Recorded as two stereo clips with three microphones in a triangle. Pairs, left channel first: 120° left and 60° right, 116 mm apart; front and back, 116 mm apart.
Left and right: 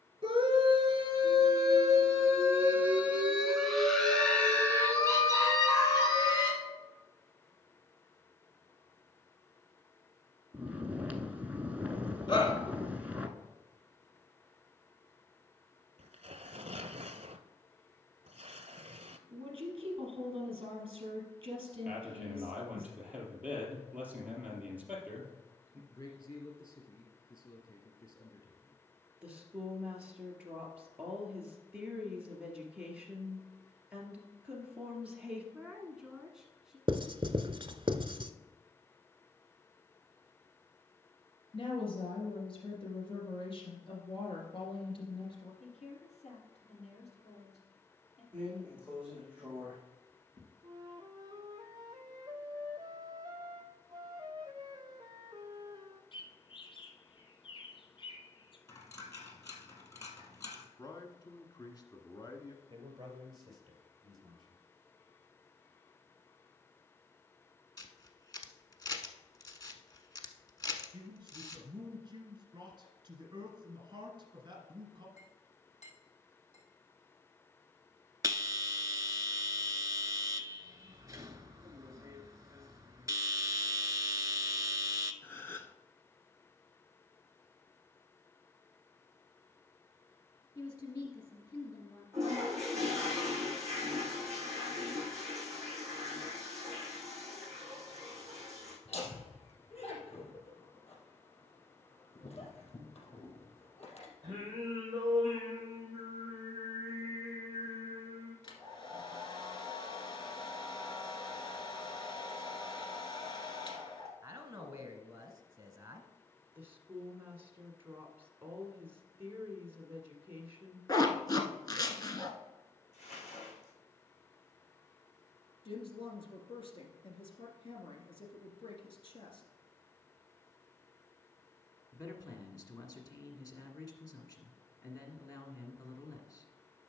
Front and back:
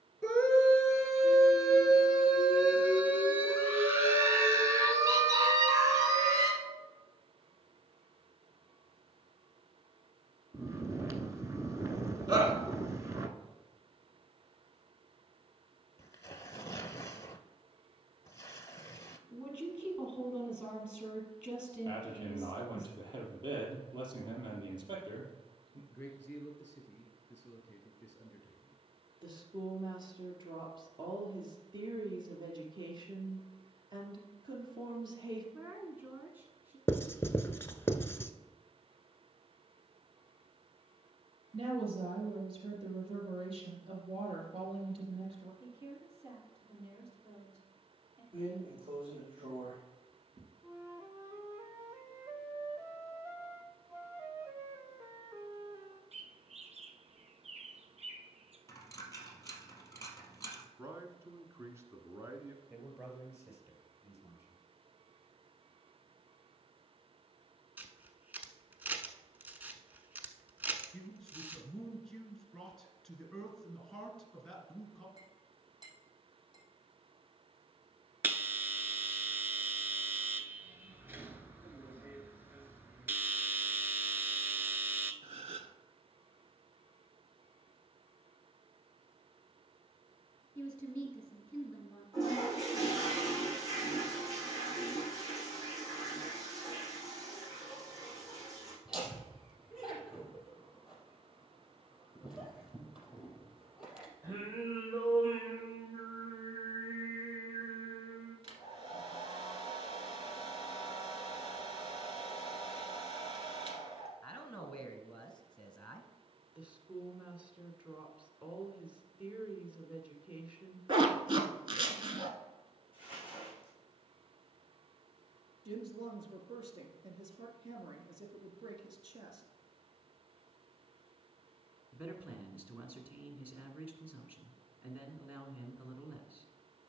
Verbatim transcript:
Would you keep a hold on his arm, sir, just in Adjutant and case? I went to the head of the bed, blessing him and the inspector. Great zeal of the city facilitated this undertaking. The schoolmaster drops all his theories of education and conforms hastily. Where are you, George? She- Now Azai Rose heard the reverberation of water falling into the next room. Take care of the sack to the nearest village. In and closing the drawer. Strive to increase the variety of... They were brother and sister, these Marshalls. Cubes which the moon cubes brought to the earth in the heart of that blue cup. He was to meet us in kindling once. I don't know where he was, says I. The schoolmaster drops all his theories of education. Jim's lungs were bursting and his heart hammering as if it would break his chest. The better plan is to ascertain his average consumption and then allow him a little less.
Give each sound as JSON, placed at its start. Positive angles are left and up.
{"t": 0.2, "sound": "a scream", "azimuth_deg": -85, "distance_m": 2.5}
{"t": 10.5, "sound": "snoring", "azimuth_deg": -130, "distance_m": 0.8}
{"t": 12.3, "sound": "a shout", "azimuth_deg": 145, "distance_m": 2.0}
{"t": 16.0, "sound": "tearing paper", "azimuth_deg": -60, "distance_m": 0.6}
{"t": 19.3, "sound": "a woman speaking", "azimuth_deg": -95, "distance_m": 3.5}
{"t": 21.9, "sound": "a man speaking", "azimuth_deg": -135, "distance_m": 3.0}
{"t": 25.9, "sound": "a man speaking", "azimuth_deg": 75, "distance_m": 3.0}
{"t": 29.2, "sound": "a woman speaking", "azimuth_deg": -135, "distance_m": 2.5}
{"t": 35.5, "sound": "a woman speaking", "azimuth_deg": -135, "distance_m": 1.2}
{"t": 36.9, "sound": "writing", "azimuth_deg": -60, "distance_m": 0.6}
{"t": 41.5, "sound": "a woman speaking", "azimuth_deg": 145, "distance_m": 3.0}
{"t": 45.6, "sound": "a woman speaking", "azimuth_deg": 115, "distance_m": 3.5}
{"t": 48.3, "sound": "a drawer", "azimuth_deg": -140, "distance_m": 3.5}
{"t": 50.6, "sound": "a flute", "azimuth_deg": -115, "distance_m": 0.9}
{"t": 56.1, "sound": "a bird", "azimuth_deg": 165, "distance_m": 1.3}
{"t": 58.7, "sound": "a dropped coin", "azimuth_deg": 60, "distance_m": 1.5}
{"t": 60.8, "sound": "a man speaking", "azimuth_deg": 135, "distance_m": 1.2}
{"t": 62.7, "sound": "a man speaking", "azimuth_deg": -105, "distance_m": 2.5}
{"t": 67.8, "sound": "a camera shutter", "azimuth_deg": 120, "distance_m": 1.0}
{"t": 70.9, "sound": "a man speaking", "azimuth_deg": -85, "distance_m": 1.7}
{"t": 75.2, "sound": "a clink", "azimuth_deg": 130, "distance_m": 3.0}
{"t": 78.2, "sound": "a bell", "azimuth_deg": -115, "distance_m": 0.7}
{"t": 85.2, "sound": "a gasp", "azimuth_deg": -170, "distance_m": 0.5}
{"t": 90.5, "sound": "a woman speaking", "azimuth_deg": 75, "distance_m": 2.5}
{"t": 92.1, "sound": "a toilet flushing", "azimuth_deg": -125, "distance_m": 4.5}
{"t": 98.8, "sound": "laughter", "azimuth_deg": 95, "distance_m": 4.5}
{"t": 104.2, "sound": "singing", "azimuth_deg": -115, "distance_m": 4.5}
{"t": 108.4, "sound": "a hair dryer", "azimuth_deg": 155, "distance_m": 1.6}
{"t": 114.2, "sound": "a man speaking", "azimuth_deg": -65, "distance_m": 1.3}
{"t": 116.5, "sound": "a woman speaking", "azimuth_deg": -110, "distance_m": 1.3}
{"t": 120.9, "sound": "a zipper", "azimuth_deg": 165, "distance_m": 1.0}
{"t": 122.9, "sound": "crumpling", "azimuth_deg": 105, "distance_m": 4.5}
{"t": 125.7, "sound": "a woman speaking", "azimuth_deg": 145, "distance_m": 1.9}
{"t": 131.9, "sound": "a man speaking", "azimuth_deg": 115, "distance_m": 1.6}